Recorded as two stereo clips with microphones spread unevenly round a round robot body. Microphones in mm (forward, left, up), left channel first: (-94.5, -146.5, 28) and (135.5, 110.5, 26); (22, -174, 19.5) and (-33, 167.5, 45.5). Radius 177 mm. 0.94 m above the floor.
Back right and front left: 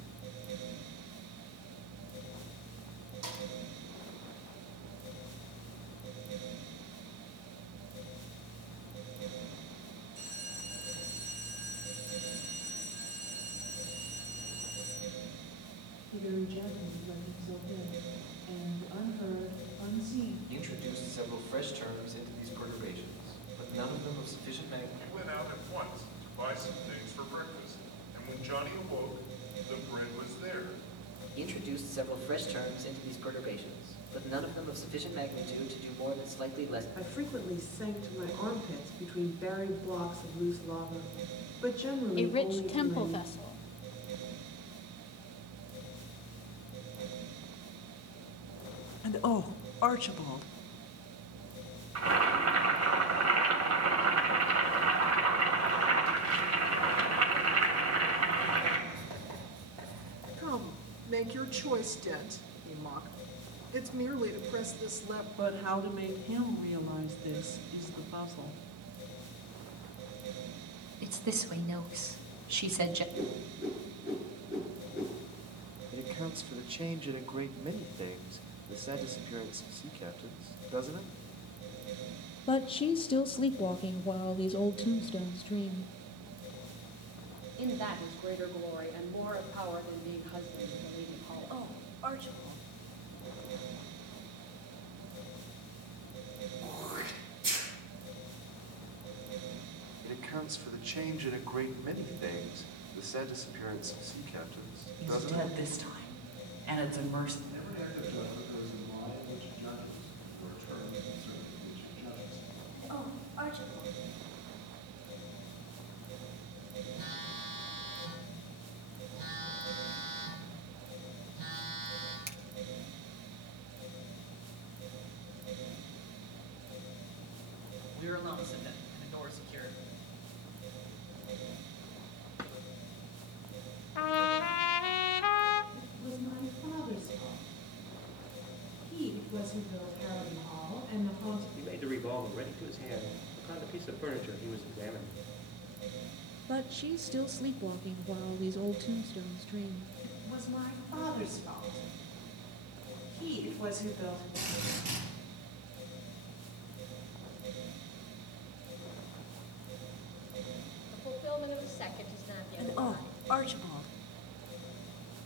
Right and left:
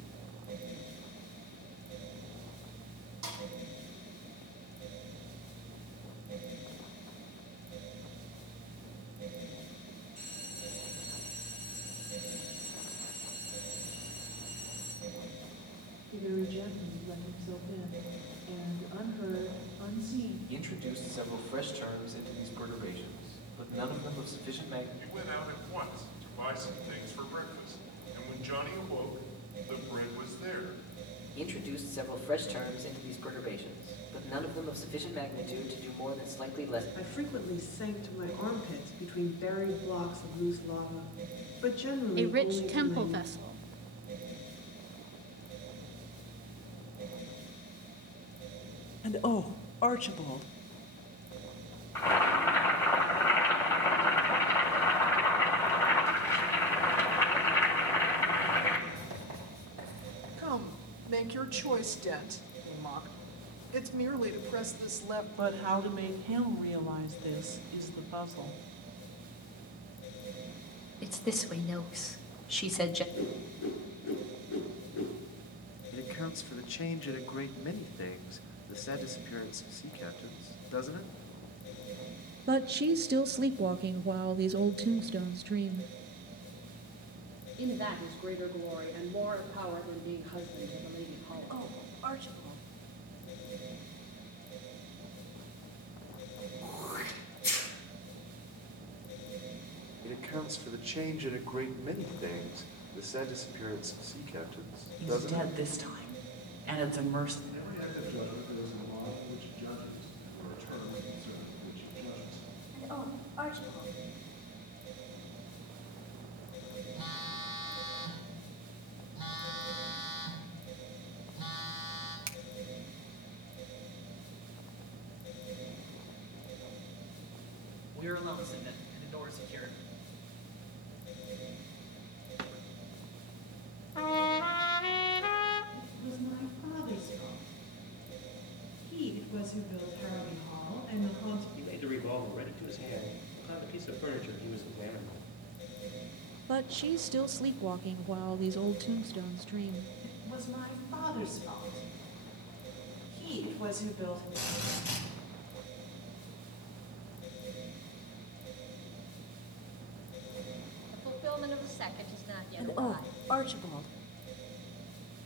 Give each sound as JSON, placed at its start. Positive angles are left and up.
{"t": 3.2, "sound": "a snare drum", "azimuth_deg": 55, "distance_m": 9.0}
{"t": 10.2, "sound": "a bell", "azimuth_deg": 5, "distance_m": 9.0}
{"t": 16.1, "sound": "a woman speaking", "azimuth_deg": 55, "distance_m": 3.0}
{"t": 20.5, "sound": "a man speaking", "azimuth_deg": 25, "distance_m": 4.5}
{"t": 25.0, "sound": "a man speaking", "azimuth_deg": 65, "distance_m": 5.5}
{"t": 31.4, "sound": "a man speaking", "azimuth_deg": 5, "distance_m": 3.5}
{"t": 37.0, "sound": "a woman speaking", "azimuth_deg": -35, "distance_m": 4.0}
{"t": 42.2, "sound": "a woman speaking", "azimuth_deg": 155, "distance_m": 0.6}
{"t": 49.0, "sound": "a woman speaking", "azimuth_deg": -140, "distance_m": 0.6}
{"t": 52.0, "sound": "boiling", "azimuth_deg": 5, "distance_m": 3.0}
{"t": 58.9, "sound": "writing", "azimuth_deg": 60, "distance_m": 8.5}
{"t": 60.4, "sound": "a woman speaking", "azimuth_deg": 105, "distance_m": 1.6}
{"t": 65.4, "sound": "a woman speaking", "azimuth_deg": 95, "distance_m": 1.6}
{"t": 71.0, "sound": "a woman speaking", "azimuth_deg": 10, "distance_m": 1.5}
{"t": 73.1, "sound": "a whoosh", "azimuth_deg": -30, "distance_m": 6.5}
{"t": 75.9, "sound": "a man speaking", "azimuth_deg": -25, "distance_m": 1.0}
{"t": 82.5, "sound": "a woman speaking", "azimuth_deg": 155, "distance_m": 0.7}
{"t": 87.6, "sound": "a woman speaking", "azimuth_deg": 35, "distance_m": 1.5}
{"t": 91.3, "sound": "a woman speaking", "azimuth_deg": 50, "distance_m": 2.0}
{"t": 96.6, "sound": "throat clearing", "azimuth_deg": 5, "distance_m": 10.0}
{"t": 100.0, "sound": "a man speaking", "azimuth_deg": 25, "distance_m": 2.0}
{"t": 105.0, "sound": "a woman speaking", "azimuth_deg": 35, "distance_m": 4.0}
{"t": 107.5, "sound": "a man speaking", "azimuth_deg": 55, "distance_m": 7.0}
{"t": 112.7, "sound": "a woman speaking", "azimuth_deg": 15, "distance_m": 8.0}
{"t": 117.0, "sound": "a phone buzzing", "azimuth_deg": 20, "distance_m": 10.0}
{"t": 122.3, "sound": "a finger snap", "azimuth_deg": 110, "distance_m": 1.3}
{"t": 128.0, "sound": "a man speaking", "azimuth_deg": 35, "distance_m": 3.5}
{"t": 132.4, "sound": "a drawer", "azimuth_deg": 130, "distance_m": 1.1}
{"t": 133.9, "sound": "a trumpet", "azimuth_deg": -160, "distance_m": 0.7}
{"t": 135.7, "sound": "a woman speaking", "azimuth_deg": -30, "distance_m": 7.0}
{"t": 141.6, "sound": "a man speaking", "azimuth_deg": -40, "distance_m": 3.5}
{"t": 146.5, "sound": "a woman speaking", "azimuth_deg": 100, "distance_m": 0.6}
{"t": 150.0, "sound": "a woman speaking", "azimuth_deg": 40, "distance_m": 6.5}
{"t": 154.3, "sound": "a drill", "azimuth_deg": 5, "distance_m": 8.5}
{"t": 160.9, "sound": "a woman speaking", "azimuth_deg": 155, "distance_m": 1.5}
{"t": 162.6, "sound": "a woman speaking", "azimuth_deg": -150, "distance_m": 0.7}